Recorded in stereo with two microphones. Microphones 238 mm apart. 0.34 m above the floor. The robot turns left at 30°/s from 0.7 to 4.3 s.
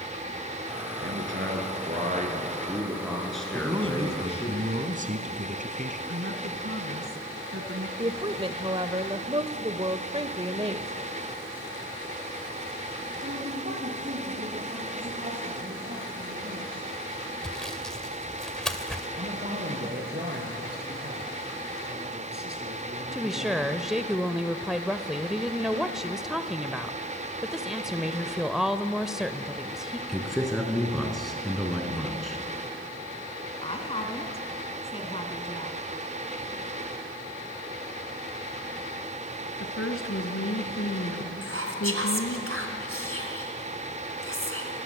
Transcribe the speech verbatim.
And the child cried and threw upon the stairway. The appointment, however, left most of the world frankly amazed. To be sure, Jegu only replied roughly that he didn't know what she was talking about, but this answer made her feel all the more certain that it was he. Take Fifth Avenue bus and the light lunch. I haven't, said Happy Jack. The first was really clean. Just become here. The same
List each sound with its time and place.
1.0 s a man speaking: 110° right, 5 m; by 4.5 s 150° left, 5 m
3.5 s a man speaking: 15° right (ahead or behind), 2.5 m; by 6.0 s 35° right (ahead or behind), 2.5 m
6.1 s a woman speaking: 60° right (ahead or behind), 2.5 m
8.0 s a woman speaking: 25° right (ahead or behind), 1.0 m
13.2 s a woman speaking: 50° right (ahead or behind), 8 m
17.4 s sawing: centre (ahead or behind), 1.7 m
19.2 s a man speaking: 45° right (ahead or behind), 6 m
23.1 s a woman speaking: centre (ahead or behind), 1.0 m
30.1 s a man speaking: centre (ahead or behind), 3.5 m
33.6 s a woman speaking: 25° left (ahead or behind), 3 m
39.6 s a woman speaking: 75° left (ahead or behind), 3.5 m
41.4 s whispering: 70° right (ahead or behind), 3 m